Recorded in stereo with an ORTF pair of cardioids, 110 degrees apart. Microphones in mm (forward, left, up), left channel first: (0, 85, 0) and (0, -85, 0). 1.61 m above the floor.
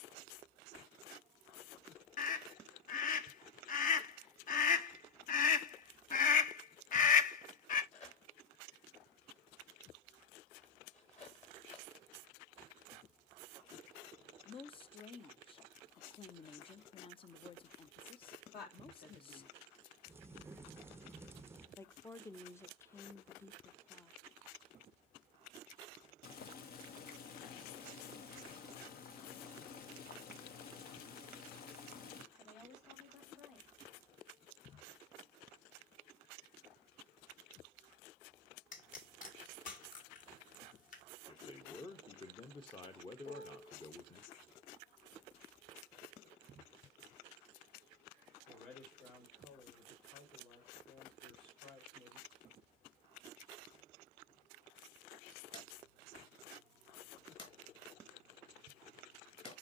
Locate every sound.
2.2 s a scream: 50° left, 1.1 m
7.9 s tearing paper: 40° left, 2.5 m
14.4 s a woman speaking: 30° left, 0.6 m
18.5 s a woman speaking: 65° left, 3.5 m
20.1 s a crack: 15° right, 0.5 m
21.8 s a woman speaking: 15° left, 0.6 m
26.2 s boiling: 60° left, 1.0 m
32.4 s a woman speaking: 70° left, 4 m
38.7 s a pop: 50° left, 1.9 m
41.3 s a man speaking: 25° left, 0.9 m
43.2 s a piano: 30° left, 1.6 m
48.5 s a man speaking: 70° left, 4.5 m
55.5 s a drawer: 35° left, 4.5 m